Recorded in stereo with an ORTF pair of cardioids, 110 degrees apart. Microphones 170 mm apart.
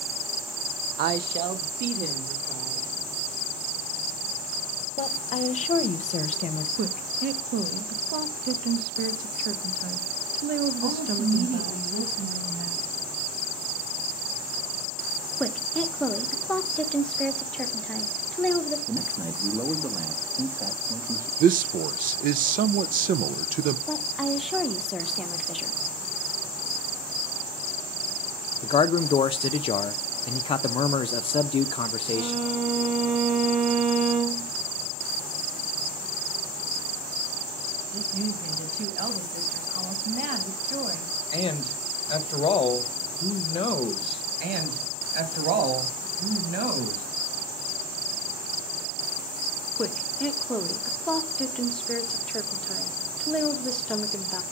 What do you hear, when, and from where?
1.0 s a woman speaking: 65° right, 0.7 m; by 2.9 s 80° right, 2.5 m
5.0 s a woman speaking: 45° left, 0.9 m
6.8 s a woman speaking: 65° right, 1.2 m
10.8 s a woman speaking: 65° right, 2.0 m
15.4 s a woman speaking: 5° left, 1.1 m
18.9 s a man speaking: 15° right, 1.0 m
21.4 s a man speaking: 55° right, 0.6 m
23.9 s a woman speaking: straight ahead, 1.0 m
28.6 s a man speaking: 35° left, 0.6 m
32.1 s a violin: 40° right, 1.5 m
37.9 s a woman speaking: 50° right, 1.6 m
41.3 s a man speaking: 30° left, 0.9 m
44.4 s a man speaking: 65° right, 2.0 m
49.8 s a woman speaking: 5° left, 1.2 m